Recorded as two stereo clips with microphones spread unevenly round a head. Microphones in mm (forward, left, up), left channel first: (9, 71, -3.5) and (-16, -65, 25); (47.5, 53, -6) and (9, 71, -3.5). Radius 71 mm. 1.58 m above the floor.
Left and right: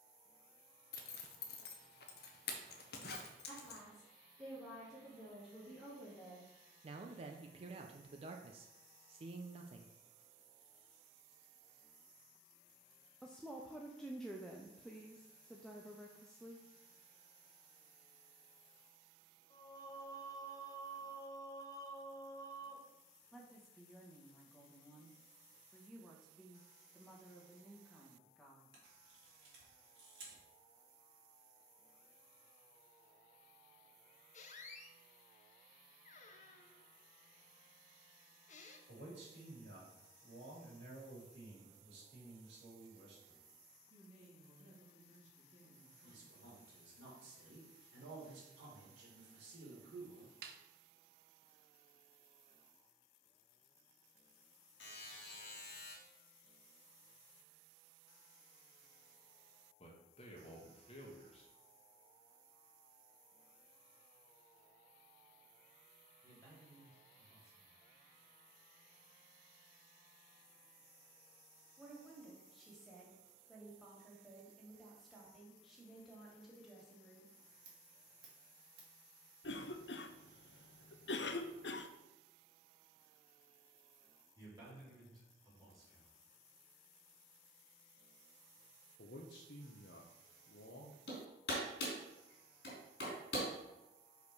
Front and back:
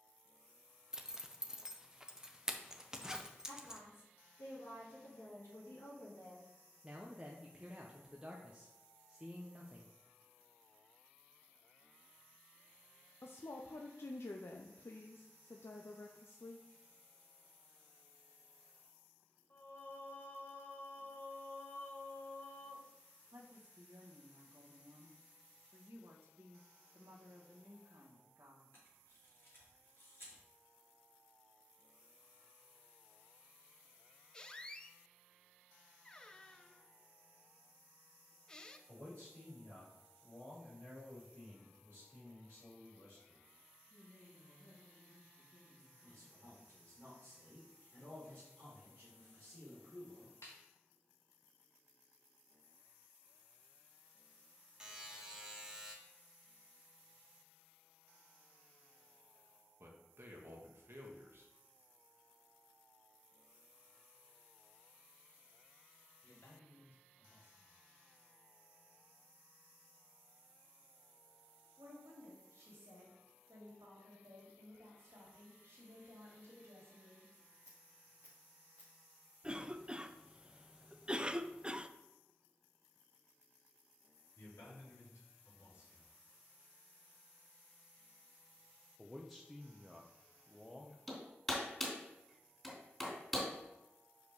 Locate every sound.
0.9 s a zipper: 80° left, 0.9 m
3.5 s a woman speaking: 15° right, 1.9 m
6.8 s a man speaking: 130° right, 0.6 m
13.2 s a woman speaking: 5° right, 0.5 m
19.5 s singing: 10° left, 0.9 m
23.3 s a woman speaking: 170° left, 1.4 m
28.7 s a camera shutter: 90° right, 3 m
34.3 s a squeak: 45° left, 0.6 m
38.9 s a man speaking: 85° right, 3 m
43.9 s a man speaking: 55° right, 2.5 m
46.0 s a man speaking: 105° right, 2.5 m
50.4 s a snare drum: 85° right, 0.8 m
54.8 s a buzzer: 80° left, 1.5 m
59.8 s a man speaking: 130° left, 1.1 m
66.2 s a man speaking: 5° left, 2.5 m
71.8 s a woman speaking: 170° left, 2 m
77.6 s scissors: 95° right, 2 m
79.4 s a cough: 90° left, 0.6 m
84.3 s a man speaking: 35° right, 3.5 m
89.0 s a man speaking: 65° left, 0.8 m
91.1 s hammering: 65° left, 3 m